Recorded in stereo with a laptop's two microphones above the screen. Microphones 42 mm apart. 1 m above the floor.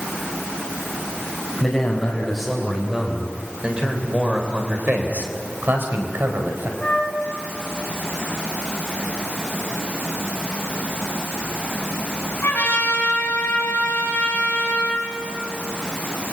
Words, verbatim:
Madame uttered a slumbering moan, then turned more upon her face, clasping the coverlet fast.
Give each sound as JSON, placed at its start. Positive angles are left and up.
{"t": 1.6, "sound": "a man speaking", "side_deg": 10, "distance_m": 4.0}
{"t": 6.8, "sound": "a flute", "side_deg": 25, "distance_m": 9.0}
{"t": 12.4, "sound": "a trumpet", "side_deg": 55, "distance_m": 5.5}